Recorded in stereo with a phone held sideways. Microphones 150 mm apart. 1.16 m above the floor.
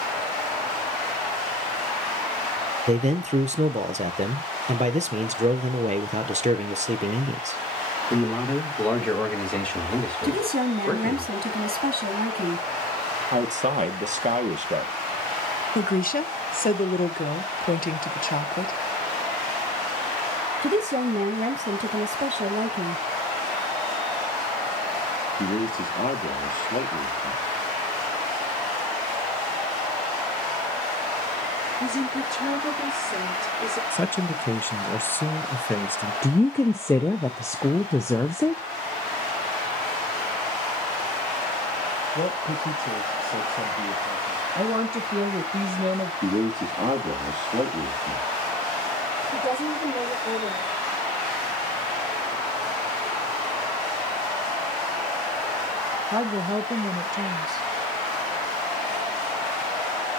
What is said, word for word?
They then threw snowballs at them, and by this means drove them away without disturbing the sleeping Indians. In the latter, larger organizational industry. To this young man, Ramsay took an especial liking. Outside, the sky was dark. "Oh, Grisha," said the little girl, pointing to the chocolate. To this young man, Ramsay took an especial liking. He raised his eyebrows slightly. His imperturbable sight is a... Such indications are soon effaced. Do you consider that the school deserves it? What pretenses, said some bureaucrats. I want to feel that these men have... He raised his eyebrows slightly. He doesn't even know what they are. God will help him when it turns.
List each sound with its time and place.
2.9 s a man speaking: 50° right (ahead or behind), 0.6 m
8.1 s a man speaking: 10° left (ahead or behind), 2.5 m
10.2 s a woman speaking: 90° right, 1.6 m
13.3 s a man speaking: 55° right (ahead or behind), 1.1 m
15.8 s a woman speaking: 70° left (ahead or behind), 0.9 m
20.6 s a woman speaking: 55° right (ahead or behind), 0.7 m
25.4 s a man speaking: 65° left (ahead or behind), 1.7 m
31.8 s a woman speaking: 5° left (ahead or behind), 3.5 m
33.9 s a man speaking: 15° left (ahead or behind), 0.8 m
36.2 s a woman speaking: 20° left (ahead or behind), 0.5 m
42.1 s a man speaking: 70° left (ahead or behind), 1.2 m
44.5 s a woman speaking: 35° right (ahead or behind), 1.3 m
46.2 s a man speaking: 30° right (ahead or behind), 2.5 m
49.3 s a woman speaking: 10° left (ahead or behind), 4 m
56.1 s a woman speaking: 25° right (ahead or behind), 1.0 m